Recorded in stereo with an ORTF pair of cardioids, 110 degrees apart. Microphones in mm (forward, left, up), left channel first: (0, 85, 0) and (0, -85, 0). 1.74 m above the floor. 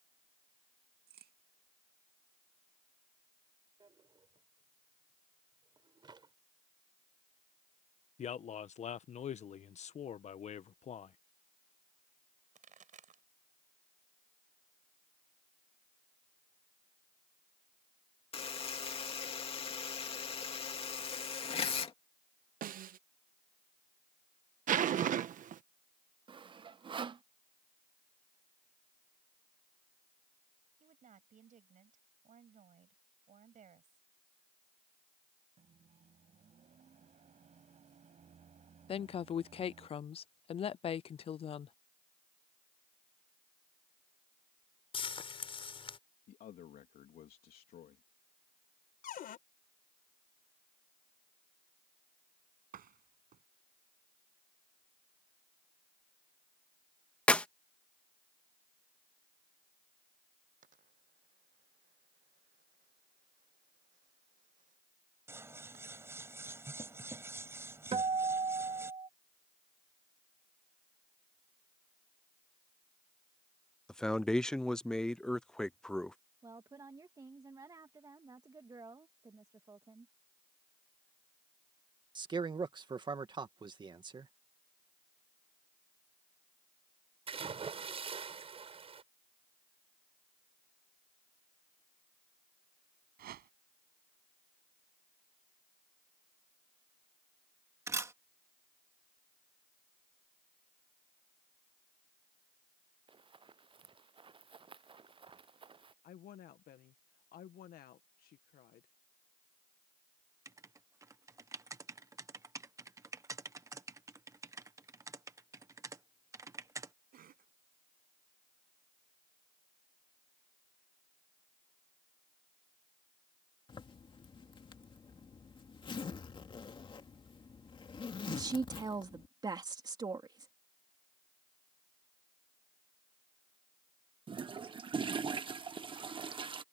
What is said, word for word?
The outlaws laughed noisily and swore by way of reply. He would not be indignant, or annoyed, or embarrassed. Then cover with cake crumbs and let bake until done. The other record was destroyed. The foundation was made earthquake-proof. Well, put on your things and run after them. That's a good girl, said Mister Fulton. Scaring rooks for Farmer Top was the answer. I won out, Benny. I won out, she cried. She tells the best stories.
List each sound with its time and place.
1.1 s a crack: 60° right
3.8 s a drawer: 30° right
8.2 s a man speaking: 45° left
12.6 s a pop: 50° right
18.3 s a buzzer: 35° left
22.6 s a snare drum: 55° right
24.7 s a zipper: 55° right
26.3 s sawing: 30° right
30.8 s a woman speaking: 45° right
35.6 s a microwave: 40° right
38.9 s a woman speaking: 35° left
44.9 s frying: 30° left
46.3 s a man speaking: 60° left
49.0 s a cupboard door: 60° left
52.7 s a door slam: 55° right
57.3 s a clap: 5° left
60.6 s a dropped coin: 50° right
65.3 s scissors: 15° right
67.9 s a guitar: 35° right
73.9 s a man speaking: 5° left
76.4 s a woman speaking: 20° right
82.2 s a man speaking: 25° right
87.3 s a splash: 35° right
93.2 s a whoosh: 65° right
97.9 s a camera shutter: 15° right
103.1 s running footsteps: 30° right
106.0 s a woman speaking: 60° left
110.5 s writing: 20° right
117.1 s a cough: 60° right
123.7 s a zipper: 30° left
128.3 s a woman speaking: 25° right
134.3 s a toilet flushing: 30° right